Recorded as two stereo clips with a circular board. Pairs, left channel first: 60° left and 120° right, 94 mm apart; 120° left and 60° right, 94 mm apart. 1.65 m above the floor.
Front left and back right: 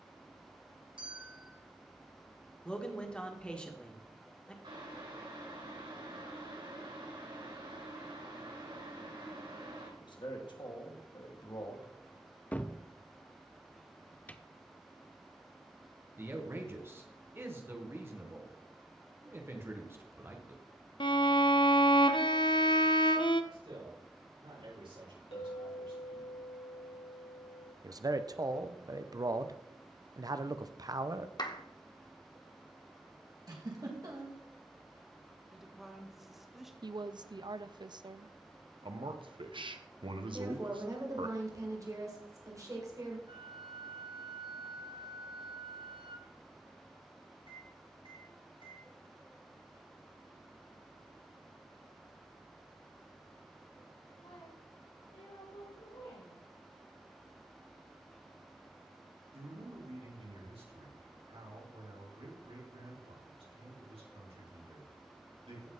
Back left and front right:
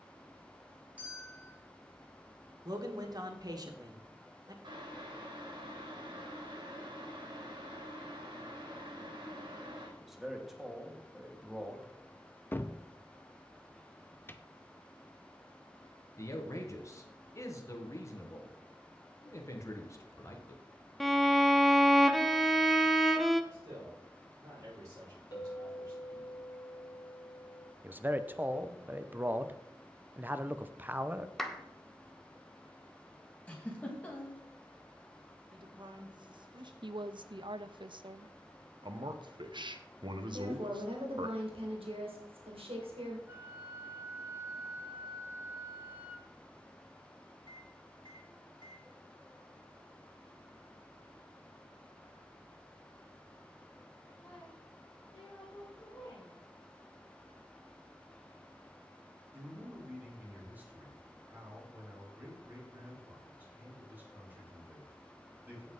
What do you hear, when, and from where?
1.0 s a bell: 135° right, 5 m
2.6 s a man speaking: 20° right, 1.6 m
4.6 s boiling: 95° right, 4 m
10.0 s a man speaking: 25° left, 1.9 m
12.5 s a cupboard door: 105° left, 0.5 m
16.2 s a man speaking: 175° left, 1.7 m
21.0 s a violin: 30° left, 0.7 m
23.5 s a man speaking: 115° right, 6.5 m
25.3 s a clink: 75° left, 4 m
27.8 s a man speaking: 120° right, 0.6 m
31.4 s a clap: 30° left, 1.0 m
33.5 s a giggle: 165° right, 2 m
35.5 s a woman speaking: 30° right, 1.6 m
36.8 s a woman speaking: 85° right, 0.5 m
38.8 s a man speaking: 90° right, 1.1 m
40.3 s a woman speaking: 65° right, 2 m
43.3 s a flute: 130° right, 1.3 m
47.5 s a microwave: 85° left, 2.5 m
54.2 s a woman speaking: 60° left, 2.5 m
59.3 s a man speaking: 130° right, 3.5 m